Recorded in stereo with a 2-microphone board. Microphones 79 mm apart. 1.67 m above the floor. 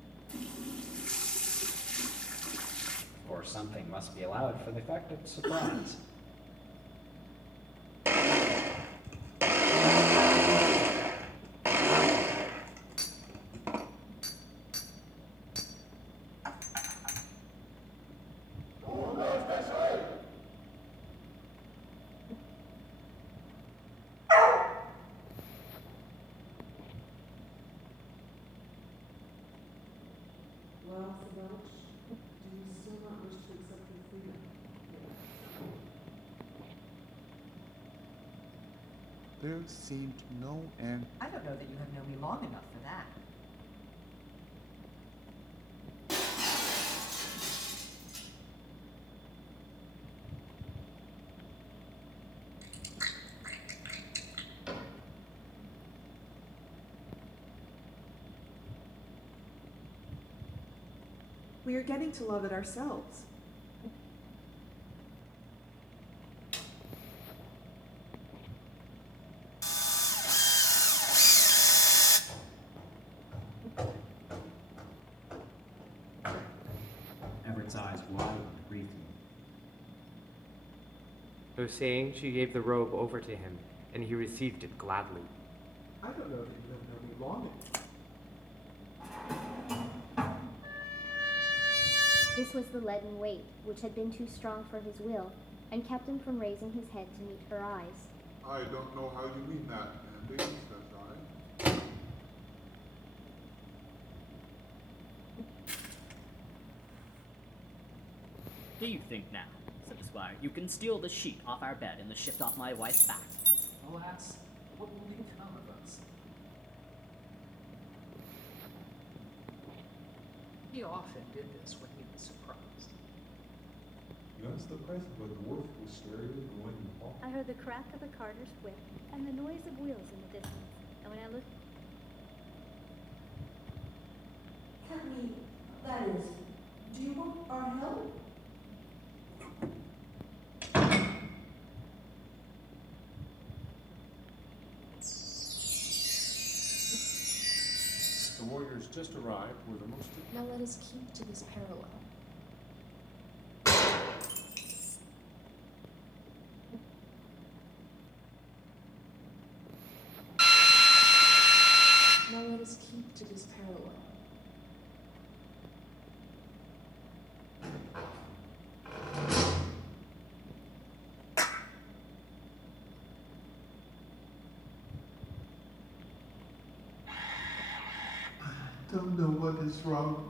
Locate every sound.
0.3 s a running tap: 15° left (ahead or behind), 1.2 m
3.1 s a man speaking: 20° left (ahead or behind), 3 m
5.4 s a cough: 80° left, 2.5 m
8.1 s a blender: 30° right (ahead or behind), 0.8 m
13.0 s a clink: 10° left (ahead or behind), 3 m
16.4 s a doorbell: 40° right (ahead or behind), 1.1 m
18.8 s a shout: 80° right, 2.5 m
24.3 s a dog barking: 65° right (ahead or behind), 7 m
30.8 s a woman speaking: 80° right, 6 m
35.4 s a squeak: centre (ahead or behind), 9 m
39.4 s a man speaking: 50° right (ahead or behind), 0.5 m
41.2 s a man speaking: 40° left (ahead or behind), 2 m
46.1 s breaking glass: centre (ahead or behind), 8.5 m
52.6 s chewing: 40° right (ahead or behind), 2 m
54.7 s a cupboard door: 10° right (ahead or behind), 9 m
61.6 s a woman speaking: 35° left (ahead or behind), 1.0 m
66.5 s a snare drum: 20° left (ahead or behind), 2.5 m
69.6 s a drill: 45° left (ahead or behind), 0.8 m
72.3 s running footsteps: 35° left (ahead or behind), 6.5 m; by 78.4 s 40° right (ahead or behind), 8.5 m
77.4 s a man speaking: 50° left (ahead or behind), 3.5 m
81.6 s a man speaking: 20° right (ahead or behind), 0.8 m
86.0 s a man speaking: 75° left (ahead or behind), 3 m
87.6 s a splash: 25° left (ahead or behind), 0.5 m
89.0 s a drawer: 5° right (ahead or behind), 3.5 m
90.6 s a trumpet: 55° right (ahead or behind), 4.5 m
92.4 s a woman speaking: 15° left (ahead or behind), 0.6 m
98.4 s a man speaking: 40° right (ahead or behind), 4 m
100.4 s a microwave: 20° right (ahead or behind), 1.3 m
105.7 s crushing: 15° right (ahead or behind), 4.5 m
108.8 s a man speaking: 25° left (ahead or behind), 0.6 m
112.3 s keys jangling: 60° right (ahead or behind), 2 m
113.8 s a man speaking: 80° right, 3 m
120.7 s a woman speaking: 15° left (ahead or behind), 1.9 m
124.3 s a man speaking: 5° left (ahead or behind), 7.5 m
127.2 s a woman speaking: 15° right (ahead or behind), 0.8 m
130.4 s a thud: 10° right (ahead or behind), 5 m
134.8 s a woman speaking: 30° right (ahead or behind), 9.5 m
139.3 s a squeak: 30° right (ahead or behind), 0.8 m
140.6 s a door slam: 25° right (ahead or behind), 3.5 m
145.0 s a chime: 50° right (ahead or behind), 4.5 m
148.4 s a man speaking: 65° left (ahead or behind), 1.8 m
150.3 s a woman speaking: 50° right (ahead or behind), 1.5 m
153.7 s a gunshot: 40° left (ahead or behind), 1.1 m
160.4 s a drill: 10° right (ahead or behind), 3.5 m
162.3 s a woman speaking: 50° left (ahead or behind), 6.5 m
167.6 s a rattle: centre (ahead or behind), 9 m
171.4 s a clap: 45° left (ahead or behind), 0.9 m
177.1 s a camera shutter: 55° right (ahead or behind), 1.2 m
178.4 s a man speaking: 50° left (ahead or behind), 3.5 m